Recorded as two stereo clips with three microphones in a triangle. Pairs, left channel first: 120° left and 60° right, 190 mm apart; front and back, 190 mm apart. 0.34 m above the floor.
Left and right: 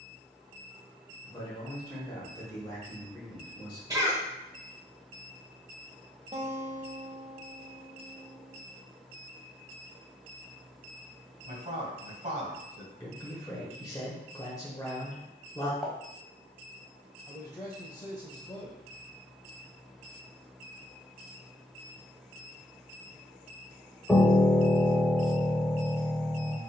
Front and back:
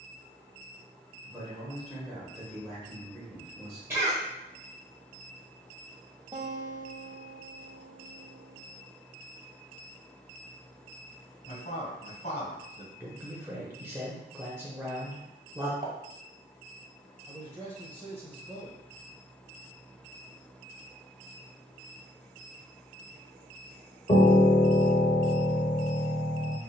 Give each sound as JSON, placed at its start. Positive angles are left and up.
{"t": 1.2, "sound": "a man speaking", "azimuth_deg": 135, "distance_m": 1.2}
{"t": 3.9, "sound": "a cough", "azimuth_deg": -115, "distance_m": 1.2}
{"t": 6.3, "sound": "a guitar", "azimuth_deg": -115, "distance_m": 0.6}
{"t": 11.4, "sound": "a man speaking", "azimuth_deg": -40, "distance_m": 1.7}
{"t": 13.0, "sound": "a man speaking", "azimuth_deg": 125, "distance_m": 0.9}
{"t": 15.8, "sound": "a pop", "azimuth_deg": -145, "distance_m": 0.8}
{"t": 17.3, "sound": "a man speaking", "azimuth_deg": 75, "distance_m": 0.9}
{"t": 24.1, "sound": "a piano", "azimuth_deg": 35, "distance_m": 0.5}